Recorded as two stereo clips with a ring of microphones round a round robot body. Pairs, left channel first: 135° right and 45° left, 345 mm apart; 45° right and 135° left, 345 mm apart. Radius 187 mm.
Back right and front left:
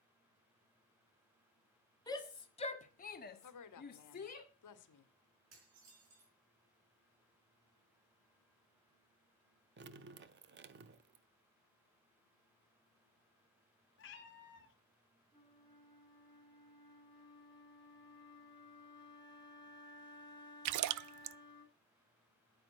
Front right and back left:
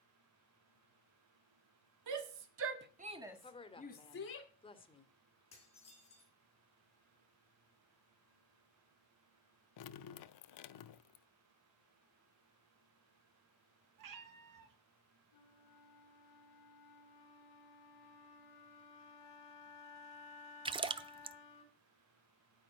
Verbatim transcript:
Mister Penis! Cover it up, you man. See? Bless me.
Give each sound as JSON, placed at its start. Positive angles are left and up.
{"t": 2.1, "sound": "a shout", "azimuth_deg": 150, "distance_m": 2.5}
{"t": 3.4, "sound": "a woman speaking", "azimuth_deg": -120, "distance_m": 1.7}
{"t": 5.5, "sound": "dishes clattering", "azimuth_deg": 25, "distance_m": 5.0}
{"t": 9.8, "sound": "dripping", "azimuth_deg": -15, "distance_m": 0.7}
{"t": 14.0, "sound": "a cat meowing", "azimuth_deg": 170, "distance_m": 2.5}
{"t": 15.3, "sound": "a flute", "azimuth_deg": -55, "distance_m": 2.5}
{"t": 20.6, "sound": "a splash", "azimuth_deg": 60, "distance_m": 0.5}